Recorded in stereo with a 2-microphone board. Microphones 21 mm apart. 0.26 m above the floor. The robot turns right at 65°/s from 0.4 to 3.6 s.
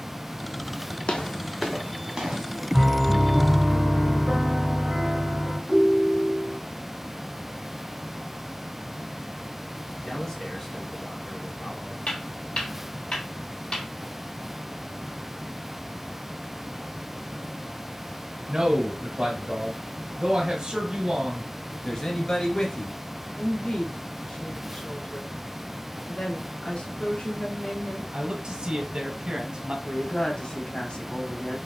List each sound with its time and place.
1.1 s footsteps: 55° left (ahead or behind), 0.6 m; by 2.5 s 40° right (ahead or behind), 1.9 m
2.7 s a piano: 175° right, 2.5 m; by 5.6 s 120° right, 2.5 m
5.7 s a ringtone: 40° right (ahead or behind), 1.3 m
10.0 s a man speaking: 20° left (ahead or behind), 2.5 m
12.1 s footsteps: 70° left (ahead or behind), 1.8 m; by 13.9 s 45° left (ahead or behind), 2.5 m
18.5 s a man speaking: 40° right (ahead or behind), 1.3 m
21.7 s a man speaking: 35° left (ahead or behind), 1.7 m
23.4 s a woman speaking: 50° left (ahead or behind), 1.8 m
28.1 s a man speaking: 50° right (ahead or behind), 1.5 m
29.9 s a woman speaking: 50° left (ahead or behind), 1.6 m